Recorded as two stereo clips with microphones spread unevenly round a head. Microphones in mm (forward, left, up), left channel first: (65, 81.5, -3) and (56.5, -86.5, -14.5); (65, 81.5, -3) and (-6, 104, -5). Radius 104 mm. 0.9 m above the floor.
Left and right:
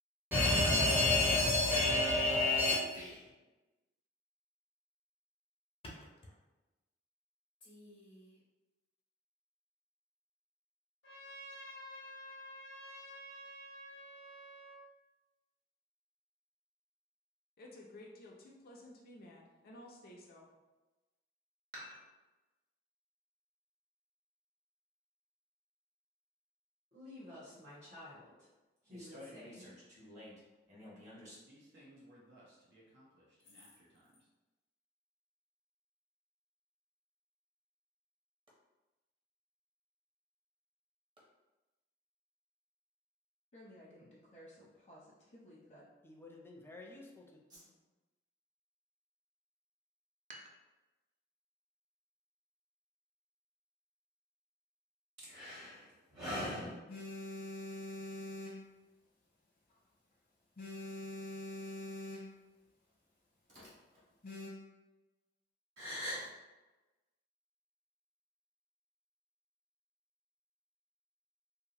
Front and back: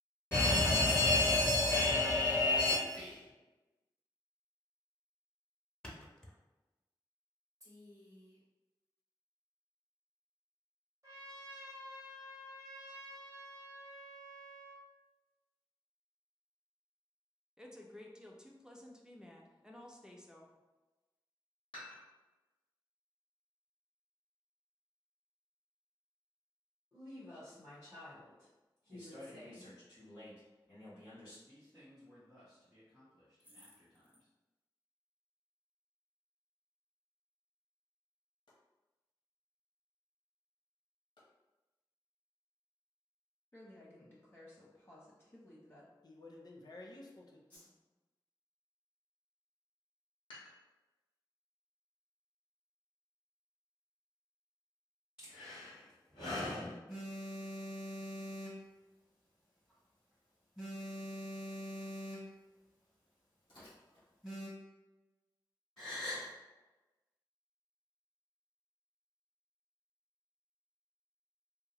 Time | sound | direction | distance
0.3 | a fire alarm | 45° right | 1.6 m
2.9 | whispering | 60° left | 0.6 m
5.8 | a thud | 55° left | 0.7 m
7.6 | a woman speaking | 155° left | 1.3 m
11.0 | a trumpet | 120° left | 0.8 m
17.6 | a woman speaking | 85° left | 0.5 m
21.7 | dishes clattering | 65° right | 1.0 m
26.9 | a woman speaking | 140° right | 1.2 m
28.9 | a man speaking | 60° right | 1.4 m
31.5 | a man speaking | 115° right | 0.6 m
33.4 | keys jangling | 95° left | 0.6 m
38.5 | chopping | 40° right | 0.7 m
43.5 | a woman speaking | 45° left | 0.7 m
46.0 | a man speaking | 10° left | 0.5 m
47.5 | a whoosh | 70° right | 0.7 m
50.3 | dishes clattering | 45° right | 0.5 m
55.2 | breathing | 115° right | 1.5 m
56.9 | a phone buzzing | 80° left | 1.1 m
63.5 | tearing paper | 55° right | 1.5 m
65.8 | a gasp | 105° right | 1.7 m